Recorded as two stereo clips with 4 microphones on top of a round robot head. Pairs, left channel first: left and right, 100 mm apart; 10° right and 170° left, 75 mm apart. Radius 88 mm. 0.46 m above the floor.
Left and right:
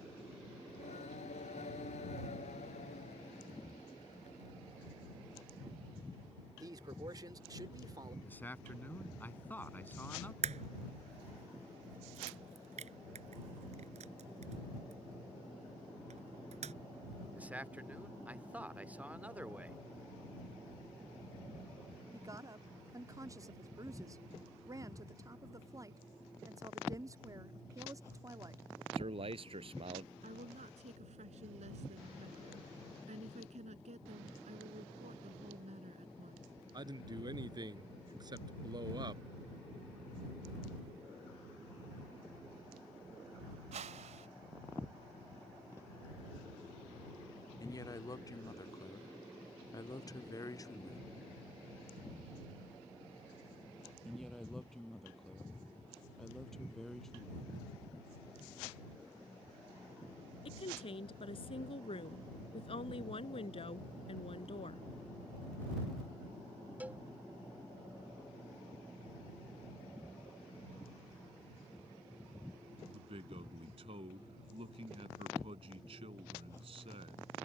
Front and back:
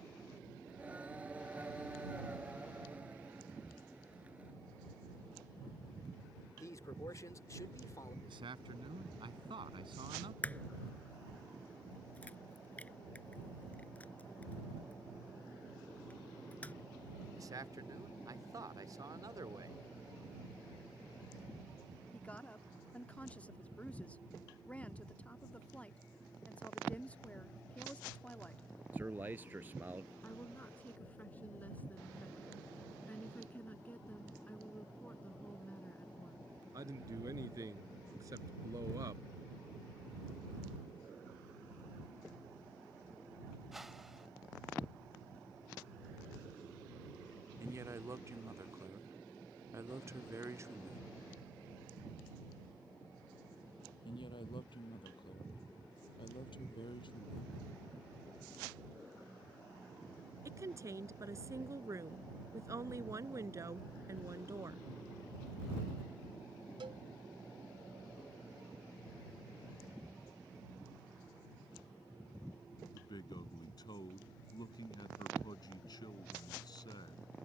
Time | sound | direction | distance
0.7 | singing | 95° left | ?
6.6 | a man speaking | 45° right | ?
8.2 | a man speaking | 160° left | ?
10.4 | a crack | 85° right | ?
17.4 | a man speaking | 165° right | ?
22.1 | a woman speaking | 70° right | ?
28.9 | a man speaking | 120° right | ?
30.2 | a woman speaking | 85° right | ?
36.7 | a man speaking | 135° right | ?
43.7 | a whoosh | 105° right | ?
47.6 | a woman speaking | 130° left | ?
54.0 | a woman speaking | 5° left | ?
60.5 | a woman speaking | 120° left | ?
66.8 | a cowbell | 165° right | ?
72.9 | a man speaking | 50° right | ?